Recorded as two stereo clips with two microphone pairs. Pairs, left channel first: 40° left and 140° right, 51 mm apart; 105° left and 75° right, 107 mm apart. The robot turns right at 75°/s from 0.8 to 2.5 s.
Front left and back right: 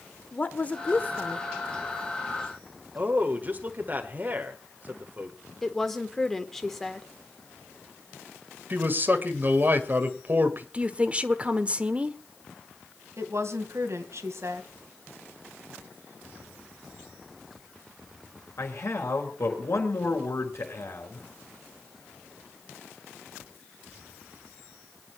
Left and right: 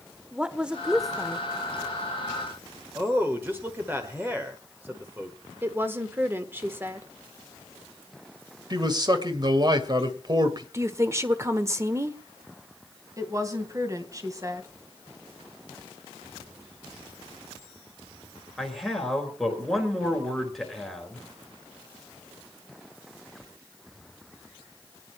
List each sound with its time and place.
0.3 s a woman speaking: 5° left, 1.3 m; by 1.4 s 50° left, 1.3 m
3.0 s a man speaking: 135° right, 1.6 m
5.6 s a woman speaking: 45° right, 1.4 m
8.7 s a man speaking: 110° right, 2 m
10.7 s a woman speaking: 110° right, 1.2 m
13.2 s a woman speaking: 130° right, 2.5 m
18.6 s a man speaking: 20° left, 4.5 m